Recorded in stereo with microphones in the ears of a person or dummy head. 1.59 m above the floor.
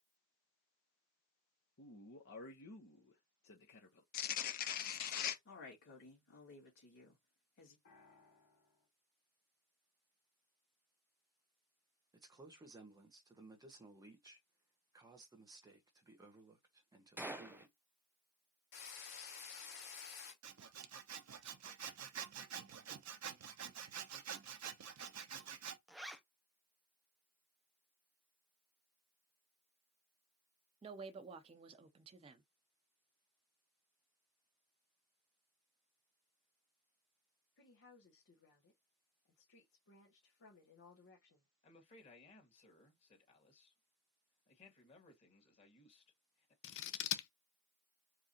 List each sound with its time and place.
1.8 s a man speaking: 65° left (ahead or behind), 1.0 m
4.1 s tearing paper: 45° left (ahead or behind), 0.9 m
5.5 s a woman speaking: 75° left (ahead or behind), 2.5 m
7.8 s a piano: 60° left (ahead or behind), 2.5 m
12.1 s a man speaking: 15° right (ahead or behind), 1.4 m
17.2 s a gunshot: 5° right (ahead or behind), 0.6 m
18.7 s frying: 70° left (ahead or behind), 3 m
20.4 s sawing: 85° right, 0.8 m
25.9 s a zipper: centre (ahead or behind), 0.6 m
30.8 s a woman speaking: 30° right (ahead or behind), 0.6 m
37.6 s a woman speaking: 75° left (ahead or behind), 1.7 m
41.6 s a man speaking: 35° left (ahead or behind), 1.8 m
46.6 s scissors: 65° left (ahead or behind), 0.7 m